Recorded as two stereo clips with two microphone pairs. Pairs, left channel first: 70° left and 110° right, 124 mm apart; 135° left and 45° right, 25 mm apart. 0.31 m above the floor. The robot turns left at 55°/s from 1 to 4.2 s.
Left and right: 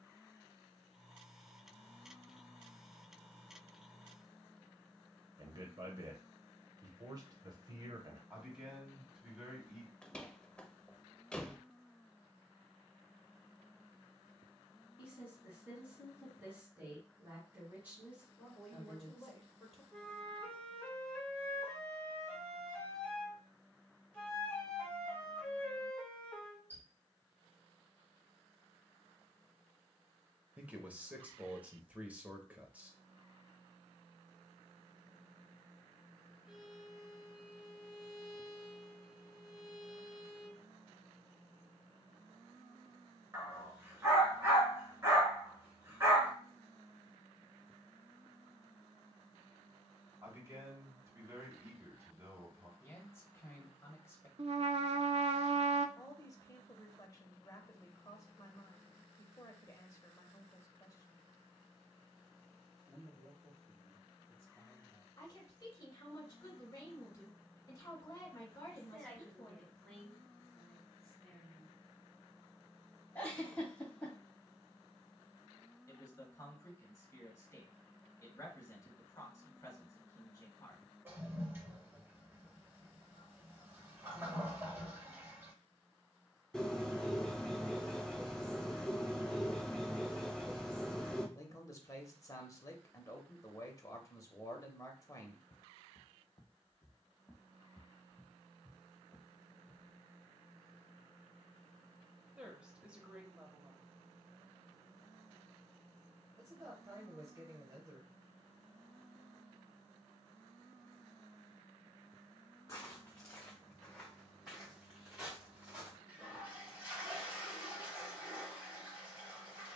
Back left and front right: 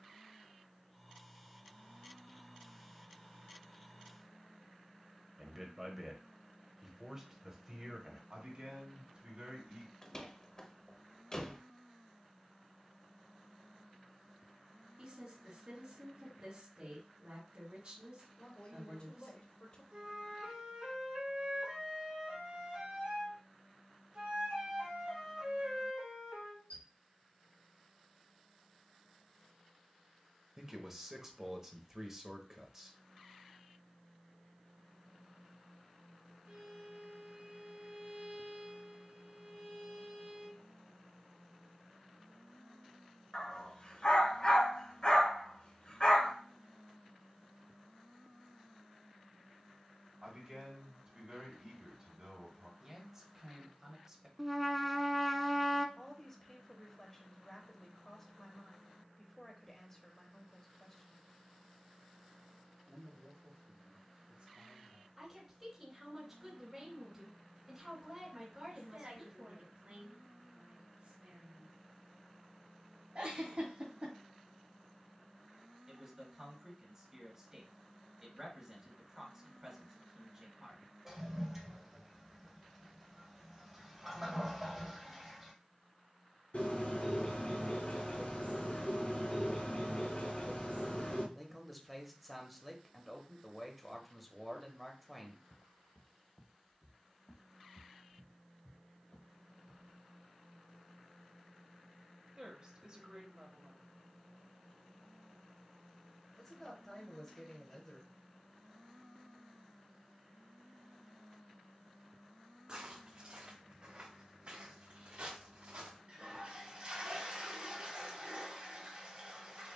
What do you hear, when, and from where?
5.4 s a man speaking: 105° right, 1.1 m
8.3 s a man speaking: 30° right, 2 m
10.0 s a door slam: 145° left, 0.7 m
15.0 s a woman speaking: 35° right, 2 m
18.4 s a woman speaking: 160° left, 2.5 m
19.9 s a flute: 5° right, 2.5 m
26.7 s a squeak: 145° left, 2.5 m
30.6 s a man speaking: 65° right, 0.8 m
36.5 s a violin: 25° right, 3 m
43.3 s a dog barking: 175° right, 1.7 m
50.2 s a man speaking: 70° right, 1.8 m
52.8 s a man speaking: 15° left, 1.6 m
54.4 s a trumpet: 140° right, 0.5 m
56.0 s a woman speaking: 80° left, 0.9 m
62.9 s a man speaking: 5° right, 2.5 m
65.2 s a woman speaking: 30° left, 1.7 m
68.7 s a woman speaking: 15° right, 2.5 m
73.2 s a giggle: 5° right, 2.5 m
75.9 s a man speaking: 20° left, 1.8 m
81.0 s a toilet flushing: 100° right, 1.6 m
86.5 s a bird: 155° left, 2.5 m
91.3 s a man speaking: 50° left, 0.9 m
95.5 s footsteps: 65° left, 0.9 m; by 100.0 s 170° left, 3 m
102.4 s a woman speaking: 35° right, 1.1 m
106.4 s a woman speaking: 150° right, 1.2 m
112.7 s footsteps: 5° left, 2.0 m; by 116.0 s 35° right, 3 m
116.1 s a toilet flushing: 40° right, 2 m